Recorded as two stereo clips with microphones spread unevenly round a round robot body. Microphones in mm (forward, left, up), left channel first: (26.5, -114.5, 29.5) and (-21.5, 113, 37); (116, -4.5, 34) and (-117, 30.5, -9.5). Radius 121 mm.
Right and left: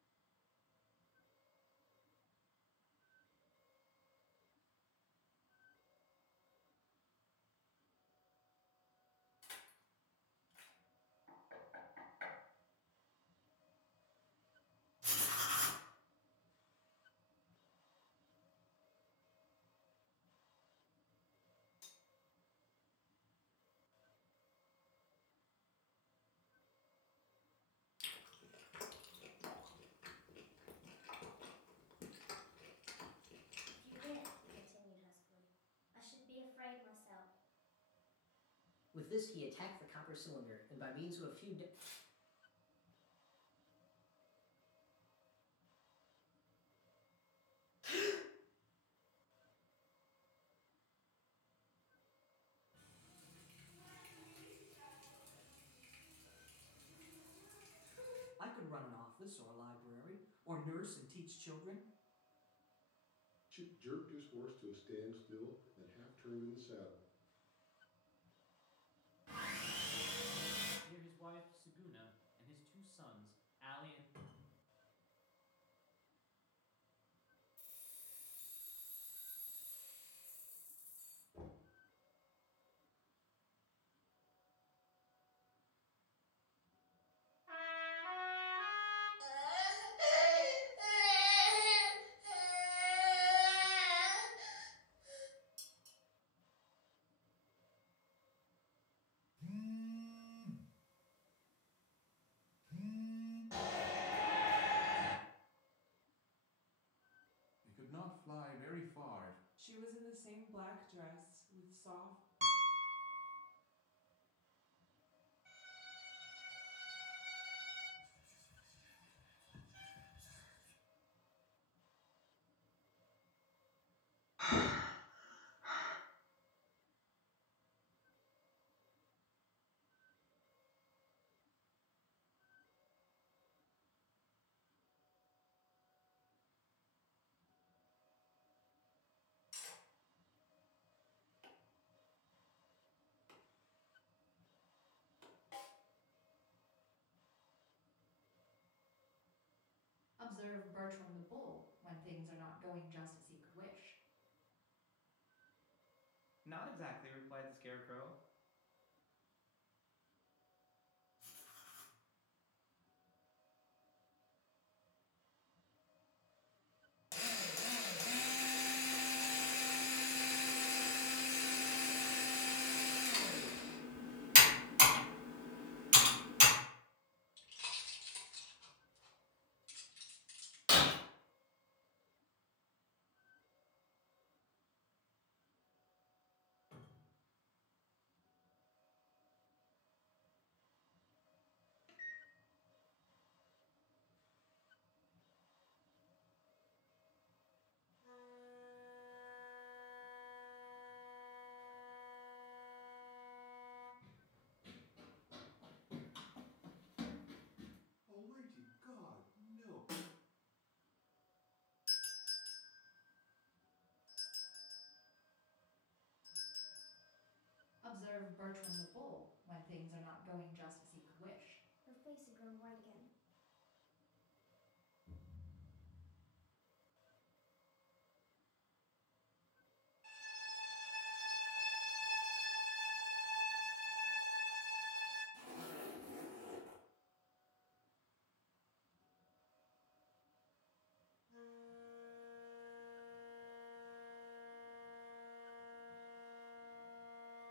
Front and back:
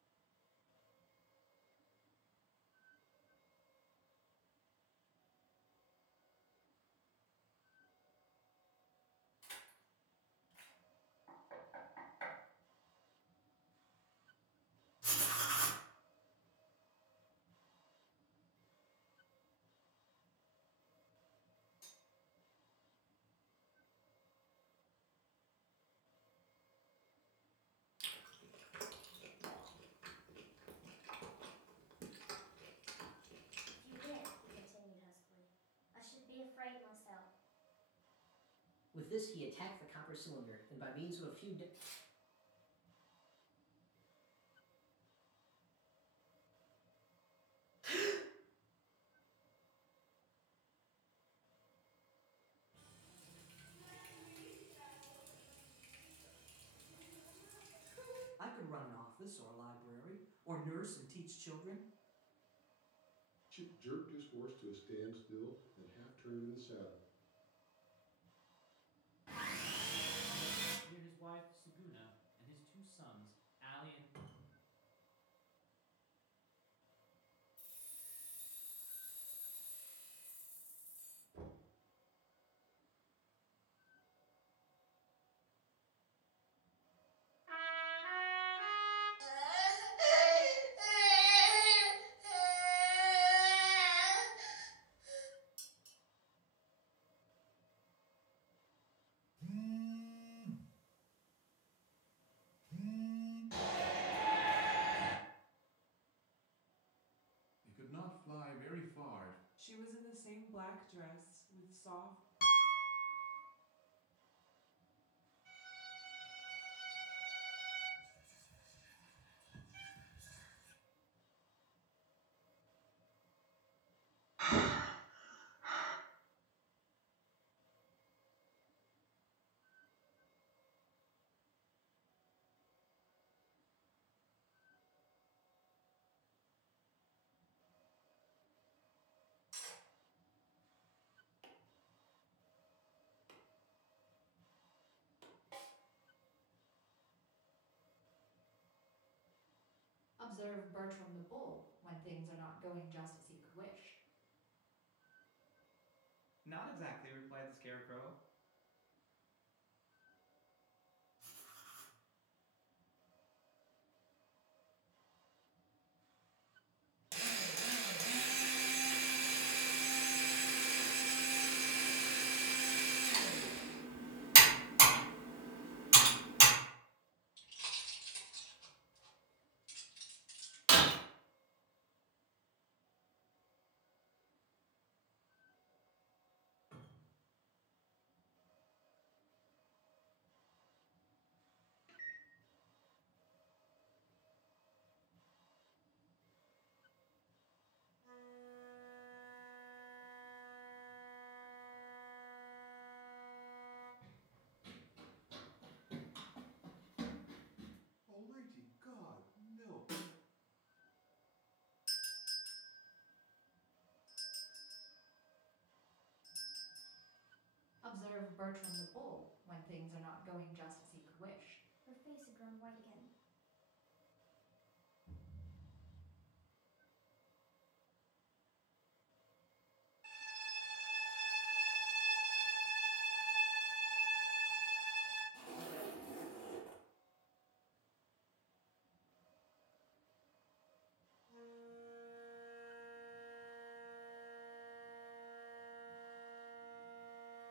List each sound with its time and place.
9.4 s crushing: 30° right, 1.5 m
11.3 s knocking: 65° left, 1.4 m
15.0 s writing: 65° left, 1.2 m
21.8 s cutlery clinking: 60° right, 0.6 m
28.0 s chewing: 135° right, 0.5 m
33.7 s a woman speaking: 80° left, 0.9 m
38.9 s a man speaking: 60° right, 0.6 m
41.7 s tearing paper: 50° left, 1.3 m
47.8 s a gasp: 110° right, 1.4 m
52.7 s a running tap: 110° left, 0.8 m
58.4 s a man speaking: 145° left, 0.7 m
63.5 s a man speaking: 20° left, 1.0 m
69.3 s sawing: 75° left, 0.7 m
70.9 s a man speaking: 5° left, 0.7 m
74.2 s a cupboard door: 150° left, 0.6 m
77.6 s keys jangling: 10° right, 0.7 m
81.3 s knocking: straight behind, 0.8 m
87.5 s a trumpet: 175° left, 1.2 m
89.2 s a baby crying: 170° left, 0.7 m
95.6 s dishes clattering: 100° left, 0.7 m
99.4 s a phone buzzing: 110° left, 0.7 m
103.5 s a shout: 30° left, 1.0 m
107.6 s a man speaking: 25° right, 0.7 m
109.6 s a woman speaking: 50° left, 0.8 m
112.4 s a piano: 45° left, 0.5 m
115.5 s a violin: 175° right, 1.4 m
118.0 s whispering: straight behind, 0.7 m
119.7 s a violin: 130° left, 0.8 m
124.4 s breathing: 165° right, 0.9 m
139.5 s cutlery clinking: 115° right, 1.2 m
141.4 s chopping: 110° left, 0.7 m
145.5 s a snare drum: 105° right, 1.2 m
150.2 s a woman speaking: 60° left, 1.1 m
156.4 s a man speaking: 5° right, 0.7 m
161.2 s writing: 110° right, 1.4 m
167.1 s a drill: 150° right, 0.6 m
173.1 s typing on a keyboard: 125° left, 1.2 m
177.4 s a pop: 15° right, 1.3 m
180.7 s breaking glass: 175° left, 0.7 m
186.7 s a cupboard door: 100° right, 1.0 m
191.9 s a microwave: 45° right, 0.6 m
198.0 s a flute: 35° right, 1.4 m
204.0 s running footsteps: 160° left, 1.1 m; by 207.8 s 35° right, 1.0 m
208.1 s a man speaking: 170° left, 1.7 m
209.9 s a snare drum: 30° left, 1.1 m
211.9 s a doorbell: 45° right, 1.6 m
217.8 s a woman speaking: 115° left, 1.0 m
221.9 s a woman speaking: 115° right, 0.8 m
225.1 s a thud: straight ahead, 0.7 m
230.0 s a violin: 135° left, 1.2 m
235.3 s a zipper: 50° left, 0.5 m
241.3 s a flute: 10° right, 1.4 m